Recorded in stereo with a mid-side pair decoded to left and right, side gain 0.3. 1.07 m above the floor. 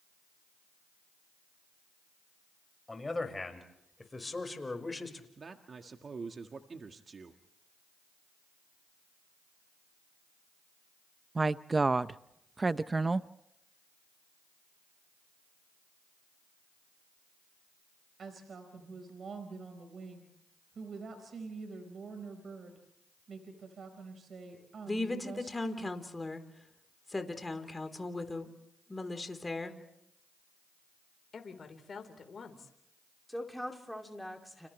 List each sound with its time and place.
2.9 s a man speaking: 25° left, 6 m; by 5.3 s 30° left, 4.5 m
5.4 s a man speaking: 50° right, 1.7 m
11.3 s a woman speaking: 30° right, 0.7 m
18.2 s a woman speaking: 65° right, 4.5 m
24.9 s a woman speaking: 25° left, 4 m
31.3 s a woman speaking: 55° left, 4 m
33.3 s a woman speaking: 5° left, 3 m